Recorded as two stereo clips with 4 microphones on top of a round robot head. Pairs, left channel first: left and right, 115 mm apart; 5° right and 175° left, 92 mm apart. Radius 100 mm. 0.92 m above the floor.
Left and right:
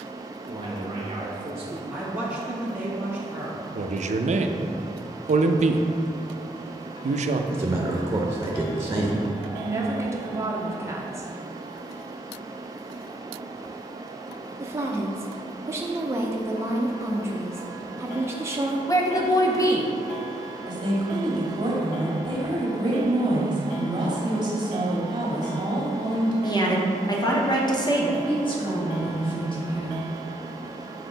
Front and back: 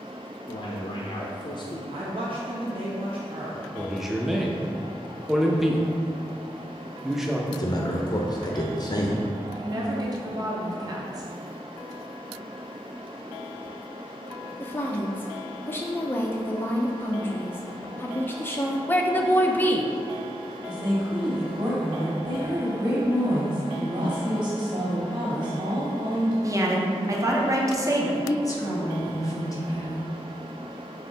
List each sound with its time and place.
0.5 s a man speaking: 30° right, 0.6 m
1.9 s a man speaking: 170° right, 1.5 m
3.8 s a man speaking: 95° right, 0.5 m
7.5 s a man speaking: 30° right, 0.7 m
9.6 s a woman speaking: 150° right, 1.2 m
14.6 s a woman speaking: 50° right, 0.6 m
18.9 s a woman speaking: 55° left, 0.8 m
20.7 s a woman speaking: 140° right, 1.9 m
26.4 s a woman speaking: 135° left, 1.3 m
28.3 s a woman speaking: 45° left, 1.6 m